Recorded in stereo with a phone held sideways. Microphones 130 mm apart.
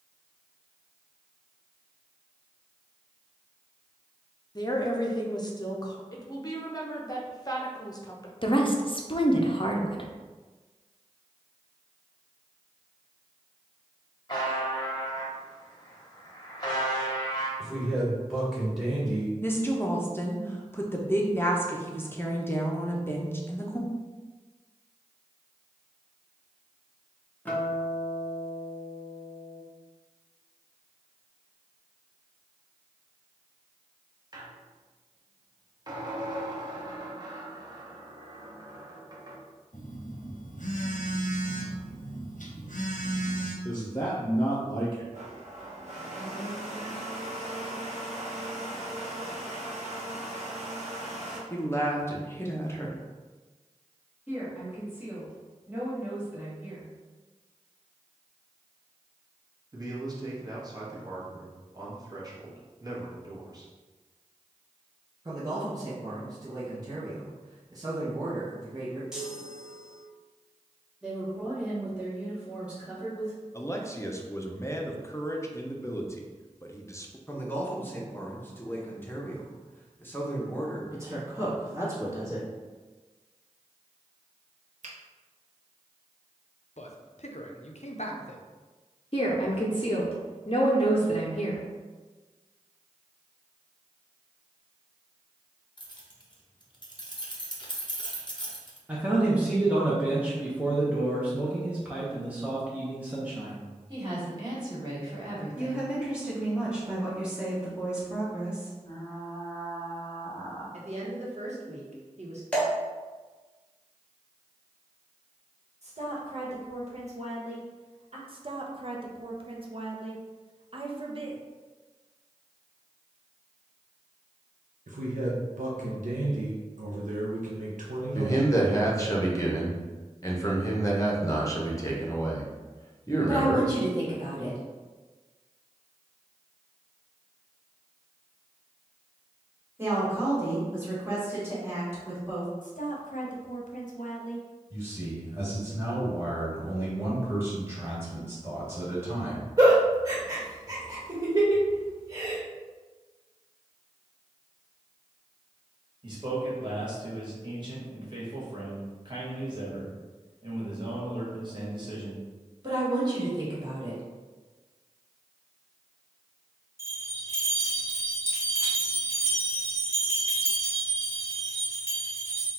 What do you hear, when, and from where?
4.5 s a woman speaking: 30° left (ahead or behind), 0.6 m
6.1 s a woman speaking: 30° left (ahead or behind), 0.7 m
8.4 s a woman speaking: 40° left (ahead or behind), 0.6 m
14.3 s a buzzer: 35° left (ahead or behind), 0.9 m
17.6 s a man speaking: centre (ahead or behind), 1.5 m
19.4 s a woman speaking: 15° left (ahead or behind), 0.7 m
27.4 s a guitar: 15° left (ahead or behind), 0.9 m
34.3 s a squeak: 30° right (ahead or behind), 0.8 m
39.7 s a phone buzzing: 75° left (ahead or behind), 0.7 m
43.6 s a man speaking: 30° left (ahead or behind), 0.6 m
45.1 s a blender: 60° right (ahead or behind), 1.0 m
51.5 s a woman speaking: 20° left (ahead or behind), 0.8 m
54.3 s a woman speaking: 15° right (ahead or behind), 1.8 m
59.7 s a man speaking: 30° right (ahead or behind), 1.2 m
65.2 s a man speaking: 30° right (ahead or behind), 0.8 m
69.1 s a chime: 5° right (ahead or behind), 0.8 m
71.0 s a woman speaking: 10° right (ahead or behind), 1.3 m
73.5 s a man speaking: 20° left (ahead or behind), 0.5 m
77.3 s a man speaking: 15° left (ahead or behind), 0.9 m
80.9 s a woman speaking: 20° right (ahead or behind), 1.3 m
84.8 s a finger snap: 65° right (ahead or behind), 0.8 m
86.8 s a man speaking: 60° left (ahead or behind), 0.5 m
89.1 s a woman speaking: 45° left (ahead or behind), 0.6 m
95.8 s keys jangling: 35° left (ahead or behind), 0.7 m
98.9 s a man speaking: 10° right (ahead or behind), 0.7 m
103.9 s a woman speaking: 35° right (ahead or behind), 1.7 m
105.6 s a woman speaking: 5° right (ahead or behind), 0.8 m
108.8 s frying: 20° left (ahead or behind), 1.3 m
110.7 s a woman speaking: 60° right (ahead or behind), 1.1 m
112.5 s dripping: 10° left (ahead or behind), 1.0 m
115.8 s a woman speaking: 55° right (ahead or behind), 1.4 m
118.3 s a woman speaking: 45° right (ahead or behind), 0.7 m
124.9 s a man speaking: 80° right, 0.6 m
128.2 s a man speaking: 25° left (ahead or behind), 0.8 m
133.3 s a woman speaking: 30° right (ahead or behind), 1.7 m
139.8 s a woman speaking: 20° right (ahead or behind), 1.8 m
142.6 s a woman speaking: 75° left (ahead or behind), 0.7 m
144.7 s a man speaking: 20° right (ahead or behind), 1.9 m
149.6 s a giggle: 25° right (ahead or behind), 1.8 m
156.0 s a man speaking: 35° right (ahead or behind), 1.6 m
162.6 s a woman speaking: 35° right (ahead or behind), 1.6 m
166.8 s a bell: 20° right (ahead or behind), 1.2 m